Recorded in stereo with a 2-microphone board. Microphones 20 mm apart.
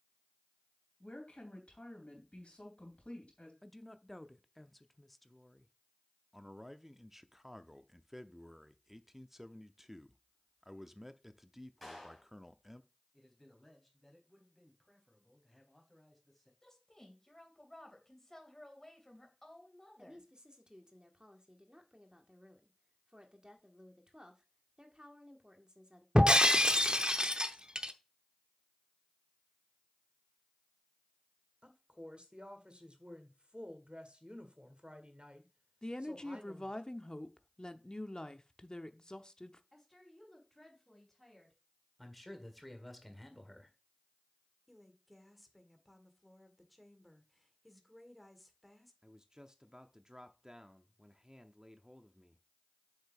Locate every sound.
1.0 s a woman speaking: 65° left (ahead or behind), 3.5 m
3.6 s a woman speaking: centre (ahead or behind), 0.6 m
6.3 s a man speaking: 10° right (ahead or behind), 0.6 m
11.8 s a clap: 5° right (ahead or behind), 4 m
13.1 s a man speaking: centre (ahead or behind), 4 m
16.6 s a woman speaking: 25° left (ahead or behind), 2.5 m
20.0 s a woman speaking: 45° right (ahead or behind), 1.7 m
26.1 s breaking glass: 50° right (ahead or behind), 0.7 m
31.6 s a woman speaking: 60° right (ahead or behind), 1.9 m
35.8 s a woman speaking: 35° left (ahead or behind), 0.8 m
39.7 s a woman speaking: centre (ahead or behind), 5.5 m
42.0 s a man speaking: 5° left (ahead or behind), 1.7 m
44.7 s a woman speaking: 5° right (ahead or behind), 1.7 m
49.0 s a man speaking: 35° right (ahead or behind), 0.7 m